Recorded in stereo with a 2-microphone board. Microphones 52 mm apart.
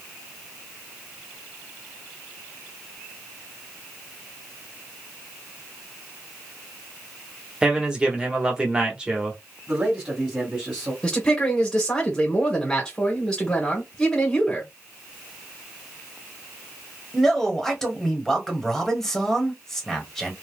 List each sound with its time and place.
7.6 s a man speaking: 15° right (ahead or behind), 0.9 m
9.7 s a man speaking: 20° right (ahead or behind), 1.9 m
11.0 s a man speaking: 15° left (ahead or behind), 1.7 m
17.1 s a man speaking: 5° left (ahead or behind), 1.3 m